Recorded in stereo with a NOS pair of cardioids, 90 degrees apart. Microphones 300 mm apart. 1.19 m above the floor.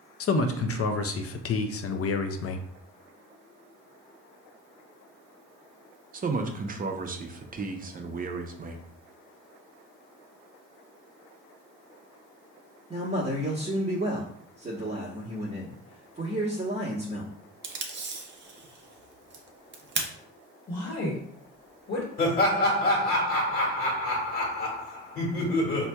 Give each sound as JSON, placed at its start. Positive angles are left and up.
{"t": 0.2, "sound": "a man speaking", "azimuth_deg": 50, "distance_m": 0.6}
{"t": 6.1, "sound": "a man speaking", "azimuth_deg": -30, "distance_m": 0.6}
{"t": 12.9, "sound": "a man speaking", "azimuth_deg": -20, "distance_m": 0.9}
{"t": 17.6, "sound": "tape being pulled", "azimuth_deg": -40, "distance_m": 0.6}
{"t": 20.7, "sound": "a woman speaking", "azimuth_deg": 50, "distance_m": 1.5}
{"t": 22.2, "sound": "laughter", "azimuth_deg": 30, "distance_m": 1.7}